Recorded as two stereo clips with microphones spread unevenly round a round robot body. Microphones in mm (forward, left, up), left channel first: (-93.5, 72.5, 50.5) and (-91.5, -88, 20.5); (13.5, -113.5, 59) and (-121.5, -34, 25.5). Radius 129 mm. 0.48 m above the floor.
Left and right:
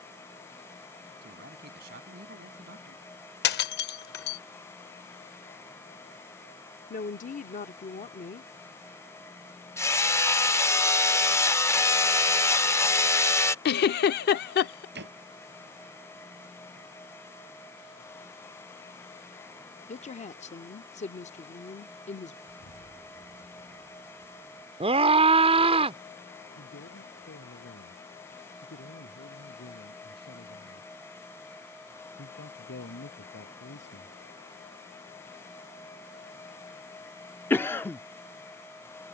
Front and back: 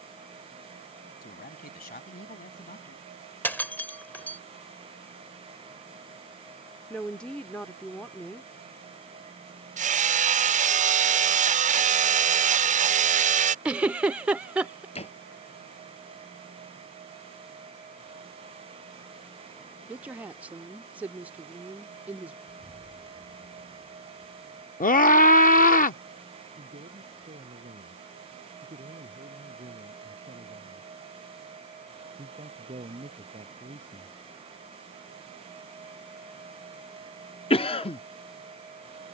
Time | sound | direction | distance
1.2 | a man speaking | 55° right | ?
3.4 | breaking glass | 55° left | ?
6.9 | a woman speaking | 65° left | ?
9.8 | hammering | 170° left | ?
13.7 | a giggle | 75° left | ?
14.9 | a door slam | 80° right | ?
19.9 | a woman speaking | 100° left | ?
22.5 | an explosion | 75° left | ?
24.8 | a scream | 55° right | ?
26.6 | a man speaking | 95° left | ?
32.2 | a man speaking | 85° left | ?
37.5 | a cough | 5° left | ?